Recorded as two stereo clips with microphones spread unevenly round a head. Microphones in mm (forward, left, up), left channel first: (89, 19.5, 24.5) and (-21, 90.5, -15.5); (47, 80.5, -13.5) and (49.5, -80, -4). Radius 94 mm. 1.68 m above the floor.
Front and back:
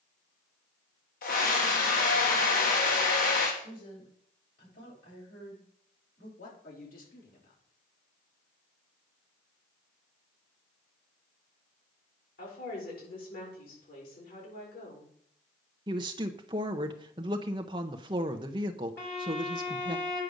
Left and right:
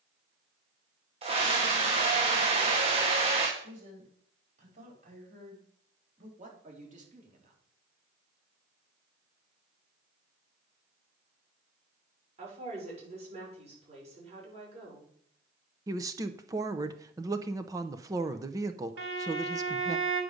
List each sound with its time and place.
1.2 s a scream: 35° right, 1.6 m
3.6 s a woman speaking: 50° right, 7.5 m
6.4 s a man speaking: 50° right, 3.5 m
12.4 s a woman speaking: 40° right, 6.5 m
15.9 s a woman speaking: 145° right, 0.7 m
19.0 s a violin: 110° right, 4 m